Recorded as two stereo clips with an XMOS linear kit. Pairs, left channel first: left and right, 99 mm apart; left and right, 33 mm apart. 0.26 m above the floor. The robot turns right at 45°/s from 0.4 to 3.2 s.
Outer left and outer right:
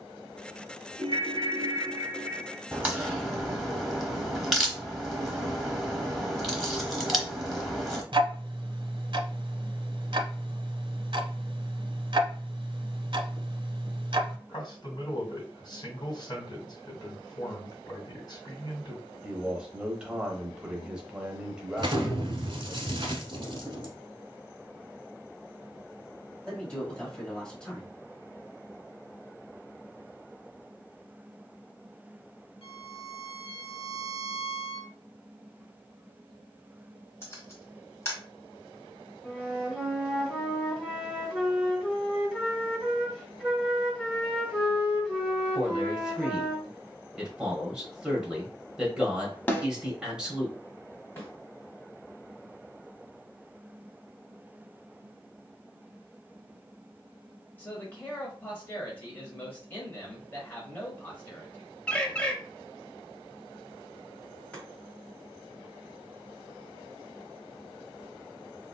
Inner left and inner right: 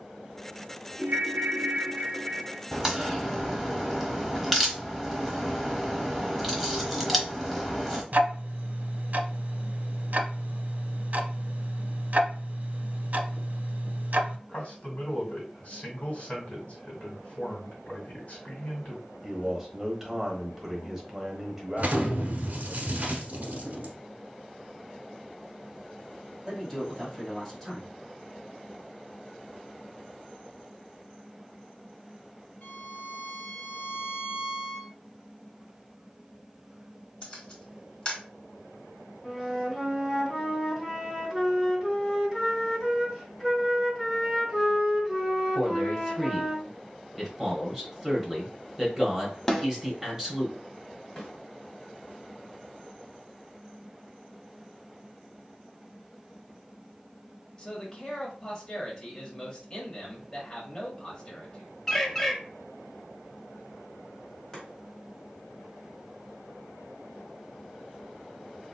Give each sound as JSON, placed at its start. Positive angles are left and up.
{"t": 1.0, "sound": "a ringtone", "azimuth_deg": -70, "distance_m": 0.9}
{"t": 2.7, "sound": "a crack", "side_deg": -15, "distance_m": 0.9}
{"t": 8.1, "sound": "ticking", "side_deg": -60, "distance_m": 0.6}
{"t": 14.5, "sound": "a man speaking", "side_deg": 45, "distance_m": 1.9}
{"t": 19.2, "sound": "a man speaking", "side_deg": -10, "distance_m": 0.9}
{"t": 21.8, "sound": "an explosion", "side_deg": -55, "distance_m": 1.0}
{"t": 26.5, "sound": "a man speaking", "side_deg": 10, "distance_m": 1.5}
{"t": 32.6, "sound": "a violin", "side_deg": 65, "distance_m": 0.7}
{"t": 37.2, "sound": "a camera shutter", "side_deg": 25, "distance_m": 1.5}
{"t": 39.2, "sound": "a flute", "side_deg": 5, "distance_m": 2.0}
{"t": 45.5, "sound": "a man speaking", "side_deg": -10, "distance_m": 1.1}
{"t": 49.5, "sound": "a snare drum", "side_deg": 20, "distance_m": 0.7}
{"t": 51.2, "sound": "a snare drum", "side_deg": 25, "distance_m": 1.5}
{"t": 57.6, "sound": "a man speaking", "side_deg": 20, "distance_m": 0.9}
{"t": 61.9, "sound": "a bird", "side_deg": 10, "distance_m": 0.5}
{"t": 64.5, "sound": "chopping", "side_deg": 10, "distance_m": 1.5}